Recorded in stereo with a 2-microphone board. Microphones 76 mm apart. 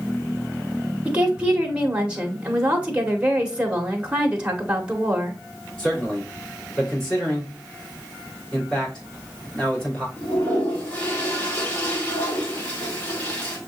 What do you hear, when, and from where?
1.1 s a woman speaking: 15° right (ahead or behind), 1.0 m
5.8 s a man speaking: 10° left (ahead or behind), 3.5 m
10.2 s a toilet flushing: 20° left (ahead or behind), 2 m